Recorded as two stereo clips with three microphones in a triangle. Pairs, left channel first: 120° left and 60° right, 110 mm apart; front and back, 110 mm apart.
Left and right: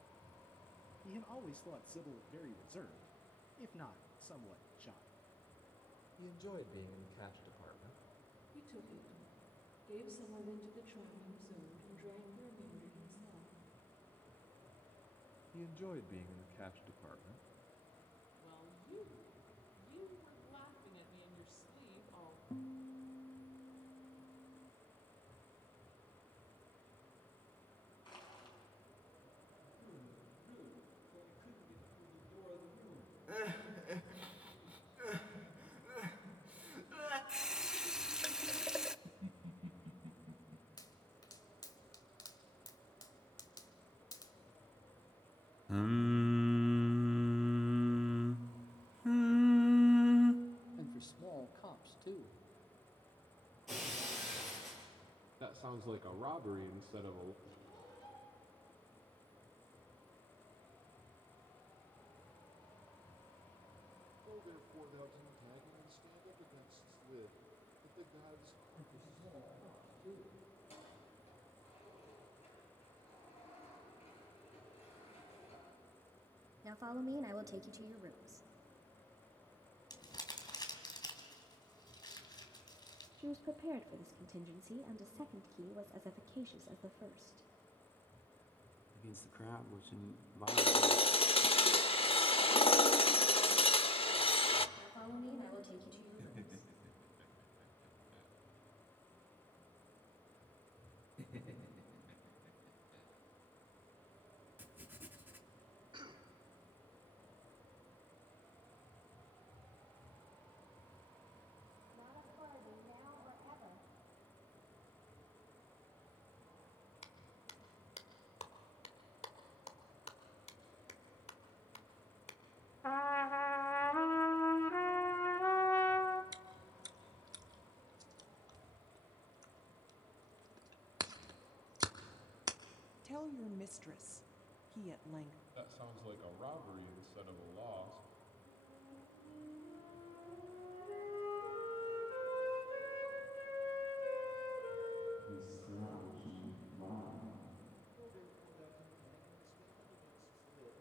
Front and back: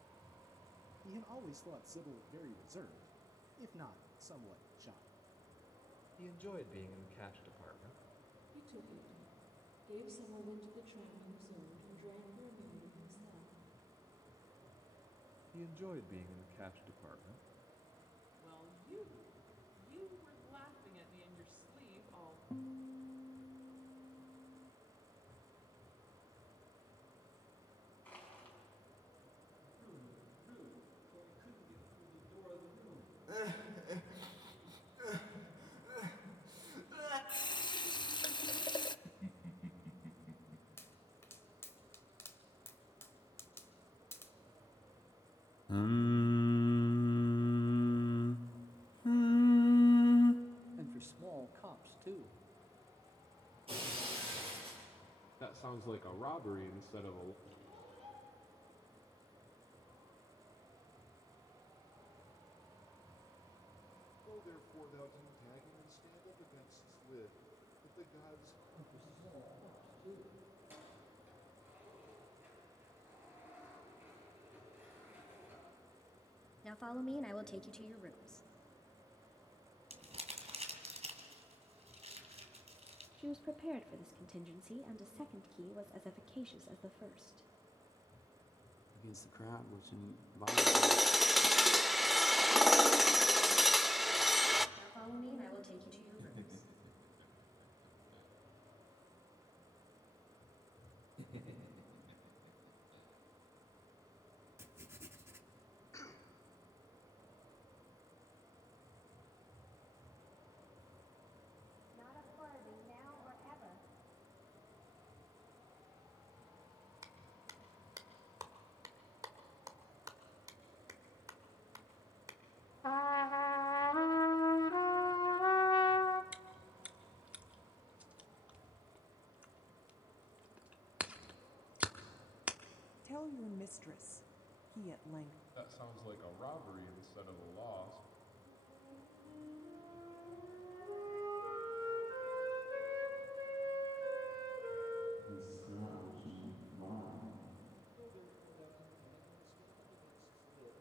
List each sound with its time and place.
1.0 s a man speaking: 175° right, 0.7 m
6.2 s a man speaking: 75° left, 1.5 m
8.5 s a woman speaking: 165° right, 10 m
15.5 s a man speaking: 155° left, 0.6 m
18.4 s a woman speaking: 105° left, 1.9 m
22.5 s a guitar: 75° left, 0.6 m
28.1 s crushing: 75° left, 5.5 m
29.5 s a man speaking: 95° left, 8 m
33.3 s crying: 135° right, 1.7 m
37.3 s a running tap: 20° left, 0.5 m
39.0 s laughter: 95° right, 3.5 m
40.8 s a pop: 70° left, 1.2 m
45.7 s singing: 25° left, 0.7 m
50.8 s a man speaking: 125° left, 0.9 m
53.7 s breaking glass: 150° right, 6 m
55.4 s a man speaking: 45° right, 1.0 m
57.4 s a squeak: 170° left, 9 m
64.2 s a man speaking: 45° right, 1.3 m
68.8 s a man speaking: 175° right, 9 m
70.6 s keys jangling: 110° left, 9.5 m
76.6 s a woman speaking: 75° right, 1.0 m
79.9 s crumpling: 170° left, 2.5 m
83.2 s a woman speaking: 100° right, 0.8 m
89.0 s a man speaking: 55° left, 0.9 m
90.5 s hammering: 90° left, 0.6 m
94.8 s a woman speaking: 85° left, 4 m
96.2 s laughter: 140° right, 3.5 m
101.2 s laughter: 165° right, 8.5 m
104.6 s writing: 125° right, 1.1 m
105.9 s a cough: 45° right, 1.6 m
111.9 s a woman speaking: 100° right, 4 m
117.0 s a clap: 125° left, 1.3 m
122.8 s a trumpet: 55° left, 0.5 m
126.3 s chewing: 105° right, 0.8 m
133.0 s a woman speaking: 25° left, 0.6 m
135.6 s a man speaking: 45° right, 2.5 m
138.5 s a flute: 140° left, 8.5 m
145.2 s a man speaking: 160° left, 9.5 m
147.9 s a man speaking: 175° right, 9.5 m